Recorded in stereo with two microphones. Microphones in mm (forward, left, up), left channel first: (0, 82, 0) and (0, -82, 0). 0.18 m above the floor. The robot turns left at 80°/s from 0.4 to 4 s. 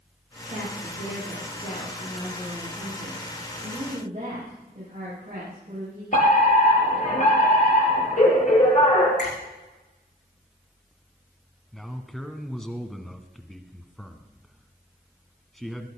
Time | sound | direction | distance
0.5 | a woman speaking | 150° left | 10 m
6.1 | a fire alarm | 50° left (ahead or behind) | 6.5 m
9.2 | a finger snap | 85° left | 8 m
11.7 | a man speaking | 5° left (ahead or behind) | 1.2 m